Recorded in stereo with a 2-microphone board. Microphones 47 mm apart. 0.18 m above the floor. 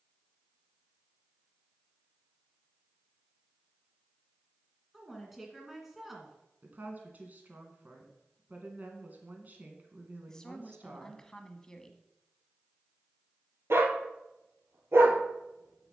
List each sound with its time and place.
4.9 s a woman speaking: 5° right (ahead or behind), 2 m
6.6 s a woman speaking: 35° right (ahead or behind), 2 m
10.3 s a woman speaking: 15° left (ahead or behind), 1.2 m
13.7 s a dog barking: 60° right (ahead or behind), 1.5 m